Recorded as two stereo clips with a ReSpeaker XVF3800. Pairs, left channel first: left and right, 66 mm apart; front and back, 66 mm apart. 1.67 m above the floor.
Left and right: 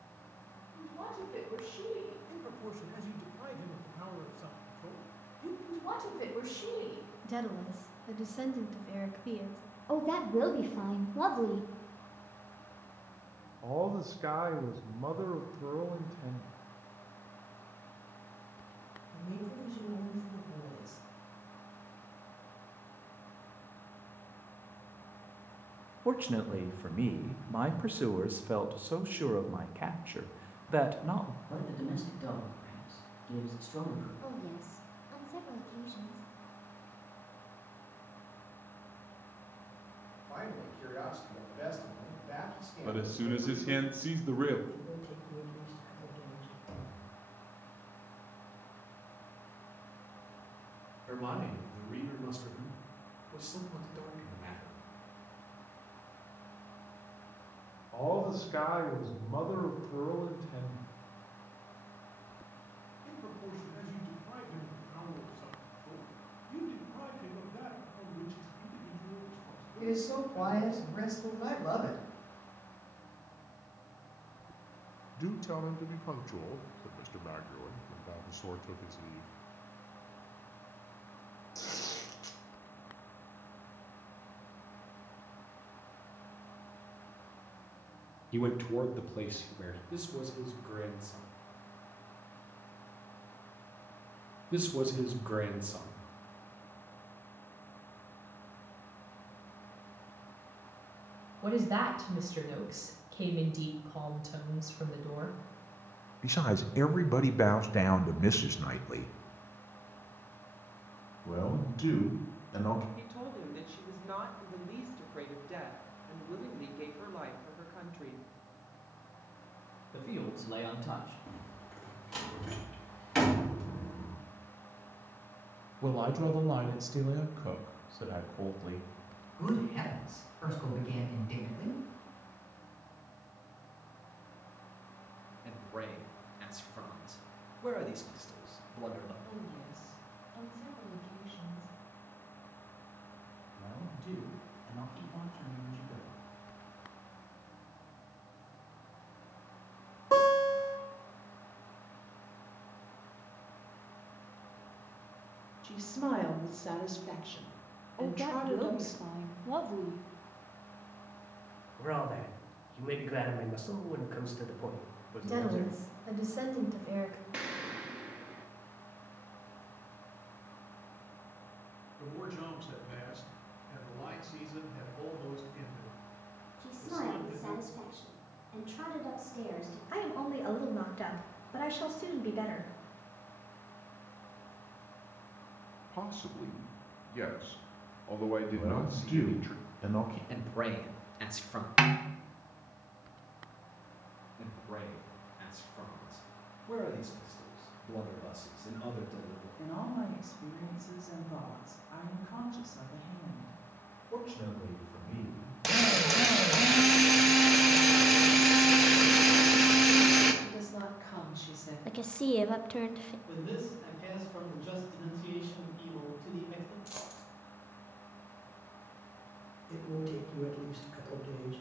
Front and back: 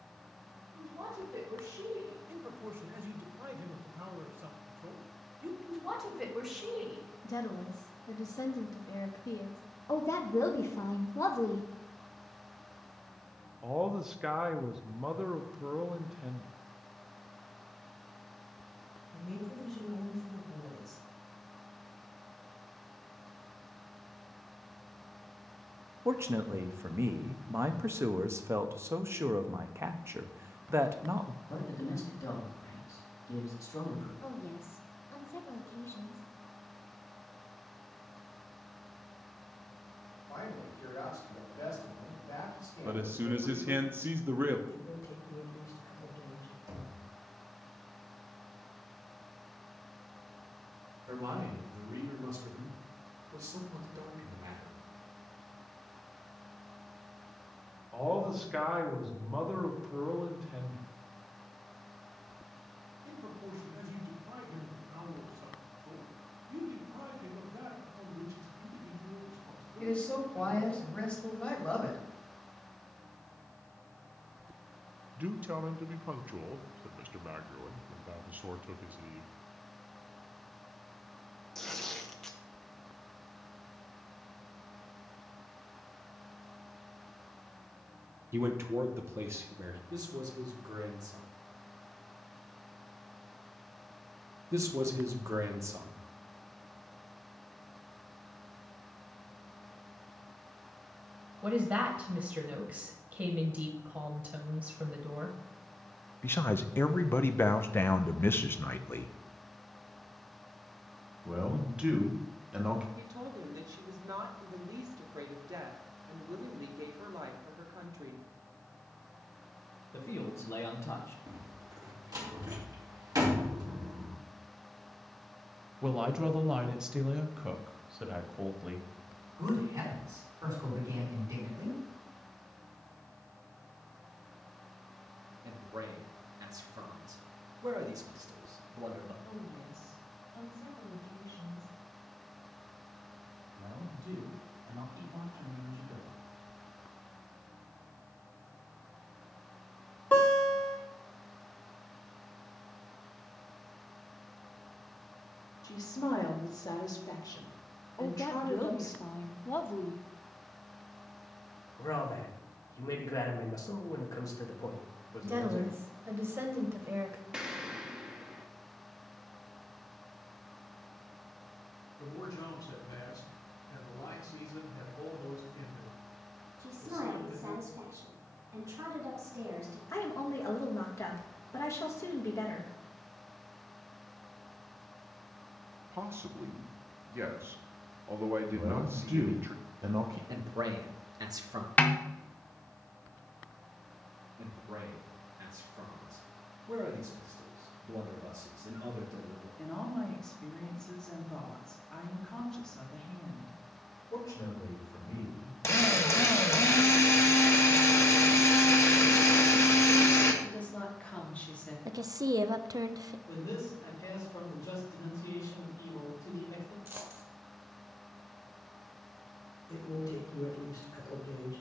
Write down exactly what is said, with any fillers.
And what if it were she? In proportion as you deprive him of the power of self-control. You... And what if it were she? Daedalus, the descendant of Erechtheus. Oh, that will be fine. Lovely. All the sky was mother of pearl and tender. I made provision only for the boys. Fortunately for me, my pursuers felt so sure of my capture that not... Like the domestic dog, perhaps, gives strong proof. Oh yes, on several occasions. Finally, curiosity got the best of him. Back to scan. But as soon as his hand seized the rail... It will take me at least a couple days. Hermione, the reader must remember, was somewhat dark in the matter. All the sky was mother of pearl and tender. In proportion as you deprive him of the power of self-control, you deprive him of that upon which his individual responsibility. It is so quiet and restful, and I love it. Do tell him to be punctual, said Mister Magdalen, when Vavasor took his leave. He went toward the place where this was his grandson. This was his grandson. What is that, Mister Noakes? Came in deep, calm tones from the door. Besides, everybody bows down to Missus Knightley. Well, do, and I'll... He told him that she was not in the least afraid of death, and willingly gave her life for her country. The fields lay untouched. Will I draw the line at stealing a cook? Said I coldly. Good heavens, Erskine began indignantly. And pray, asked Franz, where are these pistols? Blunderbuss. Oh yes, on several occasions. Well, do, and I'll keep watch on you as you go. She smiled with satisfaction. Oh, that will be fine. Lovely. Well then, you may be glad I made my soul when it comes to the point. Daedalus, a descendant of Eric. The war jumps had passed, and the line season had almost ended. She smiled with satisfaction, and trotted upstairs to... I am only a little knocked up, but I shall soon be better. Possibly, yes. Although I did well, not see do, any truth. And I'll keep... And pray, asked Franz. And pray, asked Franz. Where are these pistols, blunderbusses, and other deliverable? In all my experiences and thoughts, I am conscious of the hand. Fortunately for me... She does not come, she said. Like a sea of upturned... With this, I pass from the just denunciation of evil to the expert. It will take you at least a couple of days.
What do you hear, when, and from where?
0.7 s a woman speaking: 155° right, 2 m
2.3 s a man speaking: 130° right, 1.2 m
5.6 s a woman speaking: 95° left, 2 m
7.2 s a woman speaking: straight ahead, 0.9 m
9.9 s a woman speaking: 25° left, 0.8 m
13.6 s a man speaking: 100° right, 0.5 m
19.1 s a woman speaking: 85° left, 2 m
26.1 s a man speaking: 145° right, 0.7 m
31.5 s a man speaking: 25° left, 3 m
34.2 s a woman speaking: 45° left, 1.2 m
40.3 s a man speaking: 10° left, 4.5 m
42.9 s a man speaking: 140° right, 0.8 m
44.7 s a man speaking: 25° left, 2.5 m
46.7 s knocking: 165° left, 3.5 m
51.1 s a man speaking: 165° right, 2.5 m
57.9 s a man speaking: 95° left, 1.7 m
63.0 s a man speaking: 160° left, 3 m
69.8 s a man speaking: 70° left, 2.5 m
75.2 s a man speaking: 115° left, 0.6 m
81.5 s tearing paper: 85° left, 0.9 m
88.3 s a man speaking: 145° left, 0.9 m
89.9 s a man speaking: 160° right, 1.6 m
94.5 s a man speaking: 150° right, 1.1 m
101.4 s a woman speaking: 130° right, 1.3 m
106.2 s a man speaking: 50° left, 0.6 m
111.2 s a man speaking: 105° left, 1.4 m
113.0 s a woman speaking: 155° right, 1.3 m
119.9 s a man speaking: 40° left, 1.8 m
121.3 s a door slam: 175° left, 2.5 m
125.8 s a woman speaking: 100° right, 1.0 m
129.4 s a man speaking: 165° left, 4.5 m
135.4 s a man speaking: 170° right, 1.4 m
139.2 s a woman speaking: 5° left, 3.5 m
143.6 s a man speaking: 175° left, 4 m
150.1 s a guitar: 60° left, 2 m
155.6 s a woman speaking: 10° left, 1.5 m
158.0 s a woman speaking: 45° right, 0.8 m
161.8 s a man speaking: 20° left, 1.3 m
165.2 s a woman speaking: 130° right, 1.2 m
167.3 s an explosion: 125° right, 1.1 m
172.0 s a man speaking: straight ahead, 3.5 m
176.6 s a woman speaking: 160° right, 3 m
179.9 s a woman speaking: 35° left, 1.8 m
185.9 s a man speaking: 140° left, 1.0 m
188.5 s a man speaking: 160° left, 0.6 m
190.3 s a man speaking: 165° left, 1.1 m
191.8 s a snare drum: 30° right, 0.6 m
194.4 s a man speaking: 155° left, 2.0 m
199.6 s a woman speaking: 80° left, 1.8 m
204.1 s a man speaking: 15° left, 5 m
205.6 s a drill: straight ahead, 1.2 m
210.4 s a woman speaking: 65° left, 2 m
211.8 s a woman speaking: 165° left, 0.5 m
213.3 s a man speaking: 20° left, 4.5 m
216.8 s a dropped coin: 160° right, 1.9 m
219.7 s a man speaking: straight ahead, 4.5 m